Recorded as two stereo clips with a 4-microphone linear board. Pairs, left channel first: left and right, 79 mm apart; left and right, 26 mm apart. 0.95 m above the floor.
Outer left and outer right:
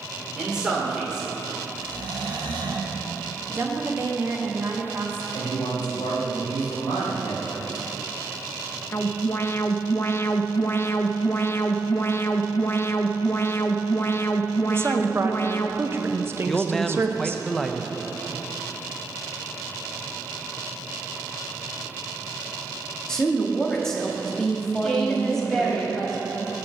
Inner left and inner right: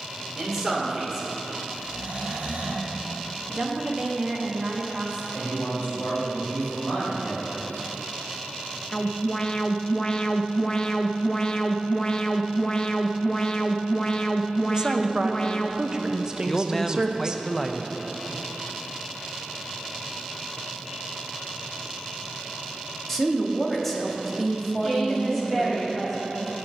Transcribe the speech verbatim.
In some cases. Jump from the bay there and run across. And you want to start with the beautiful line. Wow, wow, wow, wow, wow, wow, wow, wow, wow. Sorry, Brian. The old man was quite delighted. Soon the war itself was being fought in his very presence.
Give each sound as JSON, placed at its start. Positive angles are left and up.
{"t": 0.4, "sound": "a man speaking", "side_deg": -10, "distance_m": 2.5}
{"t": 1.8, "sound": "snoring", "side_deg": -75, "distance_m": 1.4}
{"t": 3.5, "sound": "a woman speaking", "side_deg": -30, "distance_m": 1.5}
{"t": 5.3, "sound": "a man speaking", "side_deg": 65, "distance_m": 3.5}
{"t": 8.9, "sound": "an alarm", "side_deg": 30, "distance_m": 0.5}
{"t": 14.7, "sound": "a woman speaking", "side_deg": -30, "distance_m": 0.7}
{"t": 16.5, "sound": "a man speaking", "side_deg": 5, "distance_m": 0.5}
{"t": 23.1, "sound": "a woman speaking", "side_deg": 10, "distance_m": 1.5}
{"t": 24.8, "sound": "a woman speaking", "side_deg": 5, "distance_m": 2.5}